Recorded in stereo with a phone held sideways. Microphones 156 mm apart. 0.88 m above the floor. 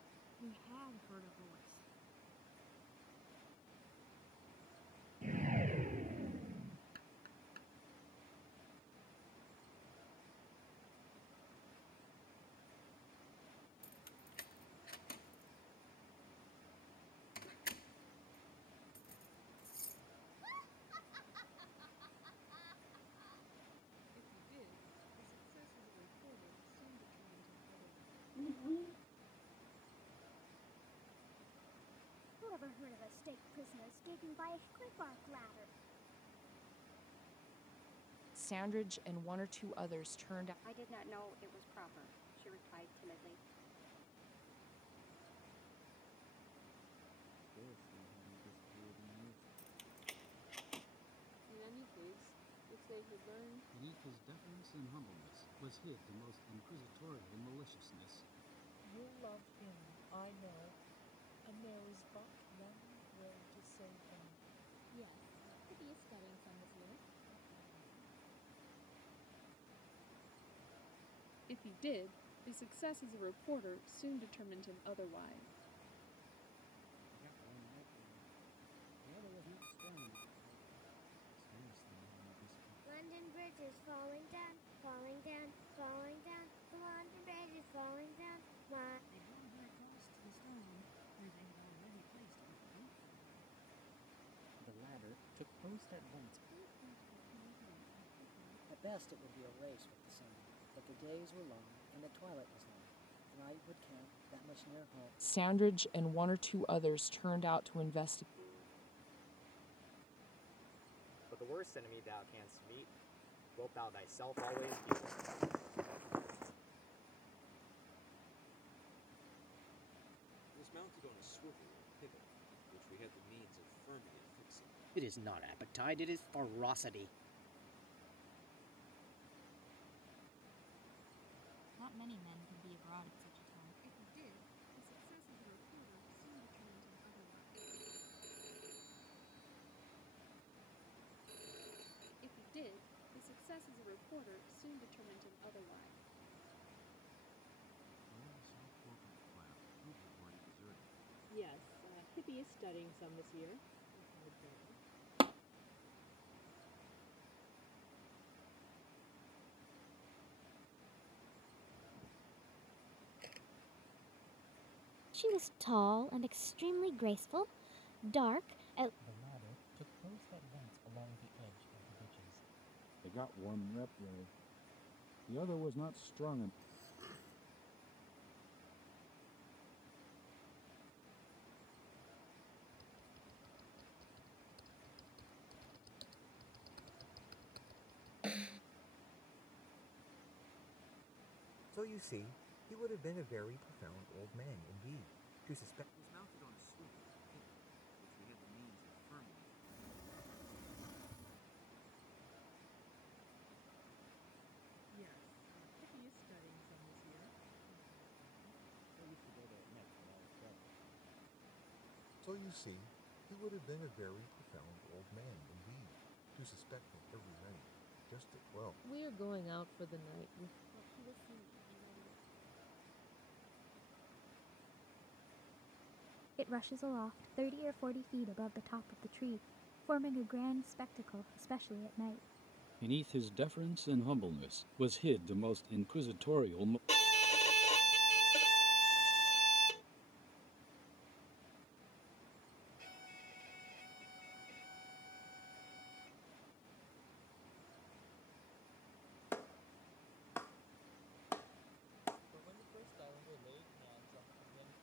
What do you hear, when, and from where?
0.4 s a woman speaking: 10° right (ahead or behind)
5.2 s a whoosh: 55° right (ahead or behind)
7.0 s knocking: 85° right
13.8 s keys jangling: 75° left (ahead or behind)
20.4 s a giggle: 25° right (ahead or behind)
24.1 s a woman speaking: 85° right
28.4 s a child speaking: 20° left (ahead or behind)
32.4 s a woman speaking: 15° right (ahead or behind)
38.4 s a woman speaking: centre (ahead or behind)
40.6 s a woman speaking: 10° left (ahead or behind)
47.4 s a man speaking: 20° right (ahead or behind)
49.6 s keys jangling: 5° left (ahead or behind)
51.5 s a woman speaking: 25° right (ahead or behind)
53.7 s a man speaking: 25° right (ahead or behind)
58.8 s a woman speaking: 45° left (ahead or behind)
64.9 s a woman speaking: 30° right (ahead or behind)
71.5 s a woman speaking: 60° left (ahead or behind)
77.1 s a man speaking: 60° right (ahead or behind)
79.6 s an alarm clock: 10° left (ahead or behind)
81.4 s a man speaking: 80° right
82.8 s singing: 60° right (ahead or behind)
89.1 s a woman speaking: 75° left (ahead or behind)
94.6 s a man speaking: 60° right (ahead or behind)
96.5 s a woman speaking: 70° right (ahead or behind)
98.7 s a man speaking: 35° right (ahead or behind)
105.2 s a woman speaking: 35° left (ahead or behind)
108.4 s a piano: 40° right (ahead or behind)
111.3 s a man speaking: 15° left (ahead or behind)
114.4 s running footsteps: 15° left (ahead or behind); by 116.5 s 20° right (ahead or behind)
120.5 s a man speaking: 70° left (ahead or behind)
125.0 s a man speaking: 80° right
131.8 s a woman speaking: 35° right (ahead or behind)
133.8 s a woman speaking: 75° right (ahead or behind)
137.5 s a phone ringing: 75° right (ahead or behind)
142.2 s a woman speaking: 70° left (ahead or behind)
148.1 s a man speaking: 10° left (ahead or behind)
151.3 s a woman speaking: 65° left (ahead or behind)
155.2 s tapping: 35° right (ahead or behind)
161.7 s a camera shutter: 75° right (ahead or behind)
165.1 s a woman speaking: 40° right (ahead or behind)
169.0 s a man speaking: 45° right (ahead or behind)
173.0 s a man speaking: 35° left (ahead or behind)
176.6 s dishes clattering: 20° right (ahead or behind)
182.7 s typing on a keyboard: 85° right
188.2 s a snare drum: 5° right (ahead or behind)
191.7 s a man speaking: 20° left (ahead or behind)
195.9 s a man speaking: 15° left (ahead or behind)
199.6 s a sliding door: 25° left (ahead or behind)
204.9 s a woman speaking: 75° right (ahead or behind)
209.0 s a man speaking: 55° right (ahead or behind)
212.2 s a man speaking: 35° left (ahead or behind)
218.8 s a woman speaking: 30° left (ahead or behind)
220.7 s a woman speaking: 35° right (ahead or behind)
226.4 s a woman speaking: 20° right (ahead or behind)
232.8 s a man speaking: 45° right (ahead or behind)
236.9 s a violin: 45° left (ahead or behind)
242.8 s a violin: 70° right (ahead or behind)
249.3 s a clap: 15° left (ahead or behind)
252.3 s a man speaking: 35° right (ahead or behind)